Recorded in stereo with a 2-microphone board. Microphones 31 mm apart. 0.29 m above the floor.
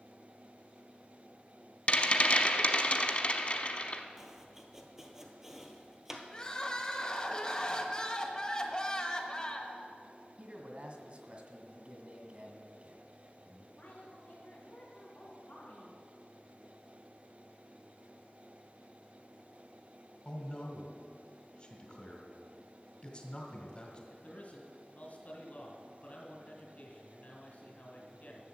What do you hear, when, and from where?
1.9 s a rattle: 40° left (ahead or behind), 0.9 m
4.2 s chopping: 10° right (ahead or behind), 1.3 m
6.3 s crying: 30° left (ahead or behind), 1.1 m
10.4 s a man speaking: 40° right (ahead or behind), 1.8 m
13.8 s a woman speaking: 50° left (ahead or behind), 2.5 m
20.2 s a man speaking: 30° left (ahead or behind), 1.9 m
24.1 s a man speaking: 50° left (ahead or behind), 2.5 m